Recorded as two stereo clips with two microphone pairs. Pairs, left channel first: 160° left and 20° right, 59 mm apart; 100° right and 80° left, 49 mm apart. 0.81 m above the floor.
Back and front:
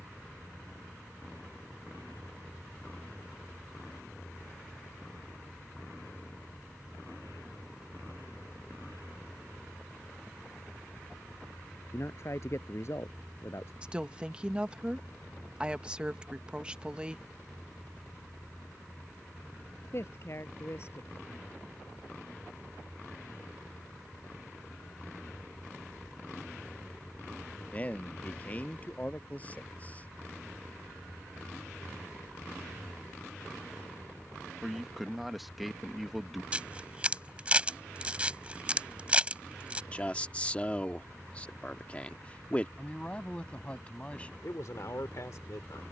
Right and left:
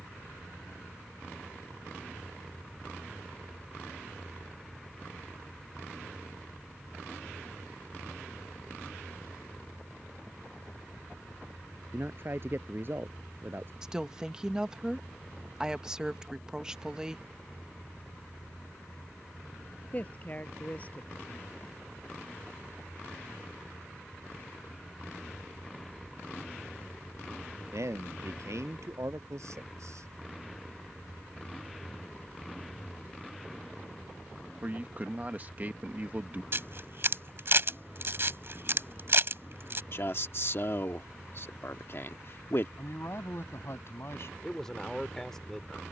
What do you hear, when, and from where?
11.9 s a man speaking: 120° left
13.8 s a woman speaking: 25° left
19.9 s a man speaking: 160° right
27.7 s a man speaking: 95° left
34.6 s a man speaking: 65° left
36.5 s a camera shutter: 45° left
39.9 s a man speaking: 135° right
42.8 s a man speaking: 135° right
44.4 s a man speaking: straight behind